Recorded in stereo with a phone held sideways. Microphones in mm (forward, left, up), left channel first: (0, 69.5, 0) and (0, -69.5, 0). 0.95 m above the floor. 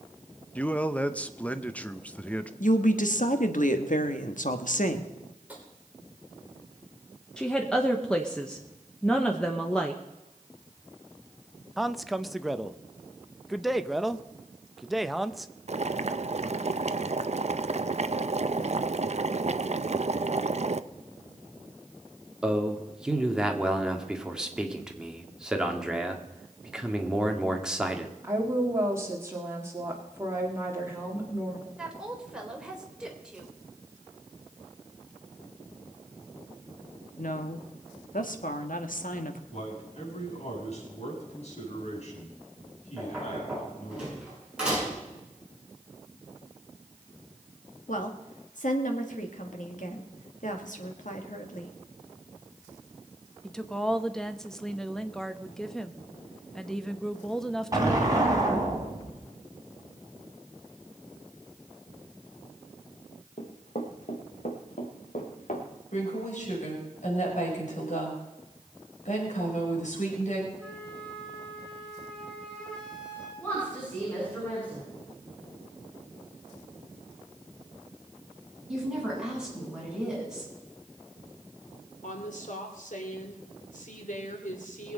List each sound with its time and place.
0.6 s a man speaking: 10° left (ahead or behind), 0.7 m
2.6 s a woman speaking: 70° left (ahead or behind), 1.3 m
5.5 s tapping: 10° right (ahead or behind), 3 m
7.4 s a woman speaking: 5° left (ahead or behind), 1.0 m
11.8 s a man speaking: centre (ahead or behind), 0.6 m
15.7 s boiling: 55° right (ahead or behind), 0.5 m
22.4 s a man speaking: 5° right (ahead or behind), 1.8 m
28.2 s a woman speaking: 20° right (ahead or behind), 1.9 m
31.8 s a woman speaking: 5° right (ahead or behind), 3 m
37.2 s a woman speaking: 75° left (ahead or behind), 1.4 m
39.5 s a man speaking: 55° left (ahead or behind), 6.5 m
43.0 s knocking: 5° right (ahead or behind), 9 m
47.9 s a woman speaking: 70° left (ahead or behind), 2 m
53.4 s a woman speaking: 5° left (ahead or behind), 0.9 m
57.7 s an explosion: 25° right (ahead or behind), 3.5 m
63.4 s running footsteps: 55° left (ahead or behind), 2 m; by 65.6 s 65° left (ahead or behind), 3.5 m
65.9 s a woman speaking: 60° left (ahead or behind), 5.5 m
70.6 s a flute: 10° left (ahead or behind), 4 m
73.4 s a woman speaking: 10° left (ahead or behind), 8 m
78.7 s a woman speaking: 5° right (ahead or behind), 9 m
82.0 s a woman speaking: 65° left (ahead or behind), 3 m